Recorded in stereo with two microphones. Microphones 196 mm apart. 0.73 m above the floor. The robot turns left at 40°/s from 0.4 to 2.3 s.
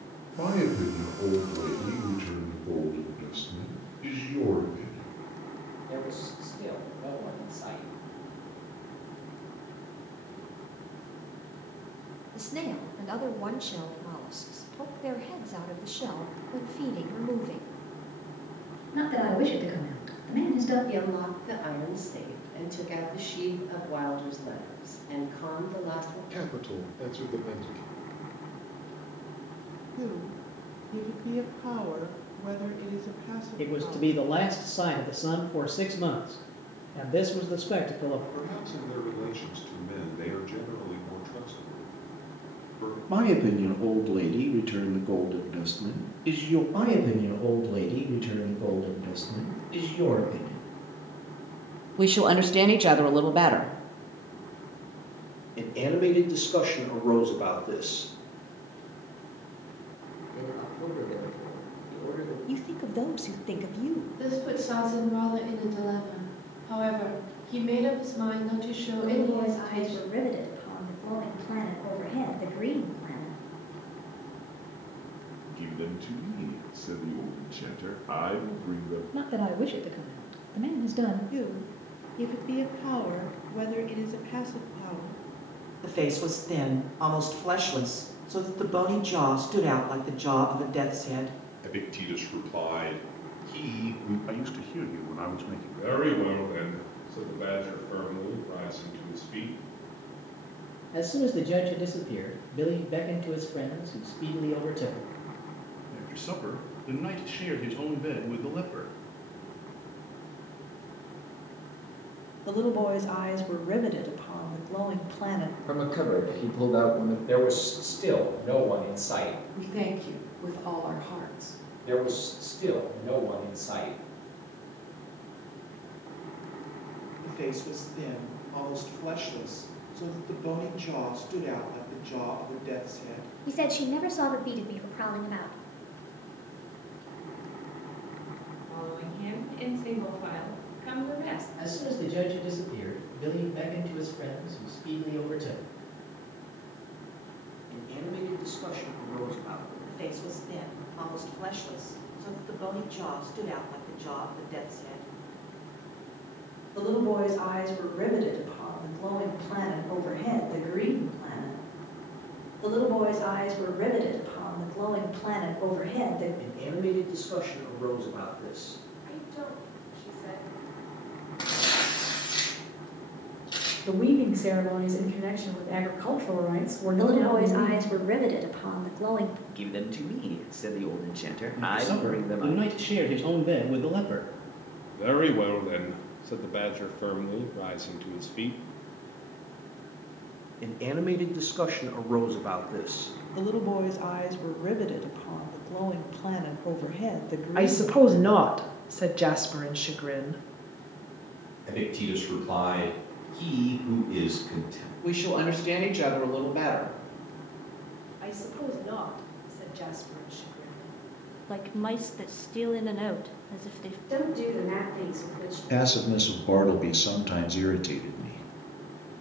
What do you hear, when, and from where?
0.4 s a man speaking: 45° left, 2.5 m; by 5.1 s 30° right, 2.5 m
5.9 s a man speaking: 20° right (ahead or behind), 3.5 m
12.3 s a woman speaking: 5° right (ahead or behind), 0.8 m
18.9 s a woman speaking: 60° left (ahead or behind), 2.5 m
20.9 s a woman speaking: 45° left (ahead or behind), 1.6 m
26.3 s a man speaking: centre (ahead or behind), 1.4 m
30.0 s a woman speaking: 20° right (ahead or behind), 0.8 m
33.6 s a man speaking: 35° left (ahead or behind), 0.6 m
38.3 s a man speaking: 40° left (ahead or behind), 1.3 m
43.1 s a man speaking: 30° right (ahead or behind), 0.8 m
46.7 s a man speaking: 25° right (ahead or behind), 3 m
52.0 s a woman speaking: 25° right (ahead or behind), 0.5 m
55.6 s a man speaking: 40° left (ahead or behind), 1.4 m
60.3 s a man speaking: 65° left (ahead or behind), 1.6 m
62.5 s a woman speaking: 30° left (ahead or behind), 0.6 m
64.2 s a woman speaking: 5° left (ahead or behind), 3.5 m
69.0 s a woman speaking: 45° left (ahead or behind), 0.9 m
75.5 s a man speaking: 25° right (ahead or behind), 0.6 m
79.1 s a woman speaking: 35° right (ahead or behind), 0.7 m
81.3 s a woman speaking: 45° left (ahead or behind), 0.7 m
85.8 s a man speaking: 20° right (ahead or behind), 1.5 m
91.6 s a man speaking: 50° right (ahead or behind), 1.2 m
94.3 s a man speaking: centre (ahead or behind), 1.0 m
95.8 s a man speaking: 45° left (ahead or behind), 3 m
100.9 s a man speaking: 30° left (ahead or behind), 0.7 m
105.9 s a man speaking: 5° left (ahead or behind), 1.2 m
112.5 s a woman speaking: 35° left (ahead or behind), 0.9 m
115.7 s a man speaking: 20° left (ahead or behind), 1.0 m
117.3 s a man speaking: 15° left (ahead or behind), 2.5 m
119.5 s a woman speaking: 10° right (ahead or behind), 2.0 m
121.8 s a man speaking: 25° right (ahead or behind), 3.5 m
127.2 s a man speaking: 55° left (ahead or behind), 1.6 m
133.5 s a woman speaking: 50° left (ahead or behind), 0.8 m
138.7 s a woman speaking: 40° left (ahead or behind), 2.5 m
141.6 s a man speaking: 25° right (ahead or behind), 4 m
147.7 s a man speaking: 25° right (ahead or behind), 1.5 m
149.9 s a man speaking: 5° left (ahead or behind), 1.8 m
156.8 s a woman speaking: 20° left (ahead or behind), 4 m
162.6 s a woman speaking: 35° left (ahead or behind), 3 m
166.4 s a man speaking: 5° right (ahead or behind), 3 m
169.1 s a woman speaking: 10° right (ahead or behind), 4 m
171.4 s tearing paper: 25° left (ahead or behind), 0.9 m
173.8 s a woman speaking: 10° right (ahead or behind), 1.9 m
177.0 s a woman speaking: 55° right (ahead or behind), 1.0 m
179.5 s a man speaking: 5° left (ahead or behind), 0.8 m
181.6 s a man speaking: 35° right (ahead or behind), 0.7 m
185.0 s a man speaking: 40° left (ahead or behind), 0.6 m
190.6 s a man speaking: 10° right (ahead or behind), 0.5 m
193.3 s a woman speaking: 35° left (ahead or behind), 0.6 m
197.6 s a woman speaking: 5° right (ahead or behind), 0.6 m
201.7 s a man speaking: 10° right (ahead or behind), 2.5 m
205.0 s a woman speaking: 40° left (ahead or behind), 1.5 m
208.2 s a woman speaking: 35° right (ahead or behind), 1.0 m
211.5 s a woman speaking: 5° left (ahead or behind), 0.5 m
214.1 s a woman speaking: 35° right (ahead or behind), 2.5 m
215.7 s a man speaking: 60° left (ahead or behind), 0.8 m